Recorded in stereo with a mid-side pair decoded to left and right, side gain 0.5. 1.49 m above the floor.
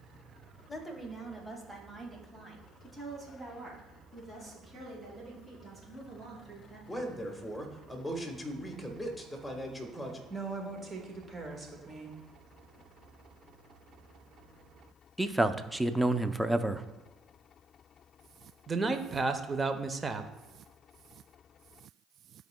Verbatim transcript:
Let the renown of us thy mind incline, to tell us who thou art, who thus securely thy living feet dost move along through heaven. When, therefore, a motion to recommit the financial project... No, I won't take you to Paris with me. She felt she had known him forever. The night passed without mishap.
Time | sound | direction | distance
0.7 | a woman speaking | 15° left | 1.5 m
6.9 | a man speaking | 10° left | 1.5 m
10.3 | a woman speaking | 25° right | 1.6 m
15.2 | a man speaking | straight ahead | 0.5 m
18.7 | a man speaking | 20° right | 0.8 m